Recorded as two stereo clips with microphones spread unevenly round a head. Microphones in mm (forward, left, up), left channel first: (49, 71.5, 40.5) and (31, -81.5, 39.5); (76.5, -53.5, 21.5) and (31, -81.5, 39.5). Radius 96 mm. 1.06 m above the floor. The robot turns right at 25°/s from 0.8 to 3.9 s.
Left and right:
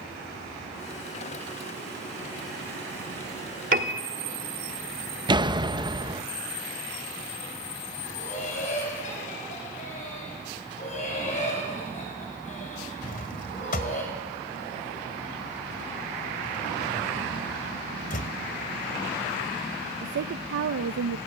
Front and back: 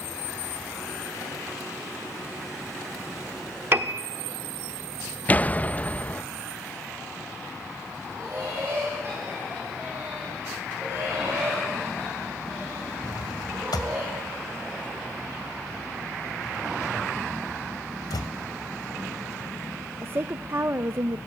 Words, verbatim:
The sacred power is in the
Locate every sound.
3.7 s a piano: 140° right, 0.9 m; by 4.0 s 135° right, 0.9 m
5.3 s a door slam: 30° right, 0.8 m
8.1 s laughter: 140° left, 8 m
13.0 s a drawer: 50° left, 1.8 m
20.0 s a woman speaking: 95° right, 0.7 m